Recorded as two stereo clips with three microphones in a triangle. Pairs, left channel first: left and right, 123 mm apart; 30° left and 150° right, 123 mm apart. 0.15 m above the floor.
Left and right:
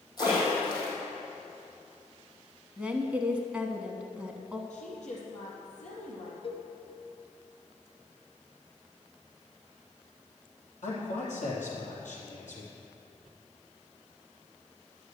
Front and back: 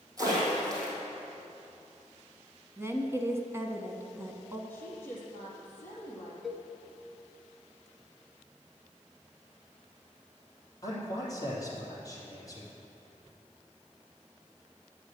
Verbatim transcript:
Then it is evident that all she just got silly one. I'm quite satisfied, she answered.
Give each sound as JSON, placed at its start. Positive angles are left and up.
{"t": 0.2, "sound": "a splash", "azimuth_deg": 150, "distance_m": 4.0}
{"t": 2.8, "sound": "a woman speaking", "azimuth_deg": -155, "distance_m": 1.1}
{"t": 4.7, "sound": "a woman speaking", "azimuth_deg": 100, "distance_m": 4.0}
{"t": 6.4, "sound": "a cowbell", "azimuth_deg": 120, "distance_m": 1.0}
{"t": 10.8, "sound": "a man speaking", "azimuth_deg": 90, "distance_m": 4.0}